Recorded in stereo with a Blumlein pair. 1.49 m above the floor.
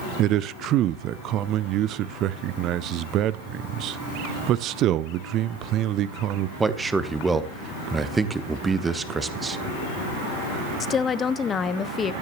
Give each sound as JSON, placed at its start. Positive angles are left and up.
{"t": 0.2, "sound": "a man speaking", "azimuth_deg": -35, "distance_m": 0.5}
{"t": 6.6, "sound": "a man speaking", "azimuth_deg": -10, "distance_m": 1.0}
{"t": 10.8, "sound": "a woman speaking", "azimuth_deg": 20, "distance_m": 0.6}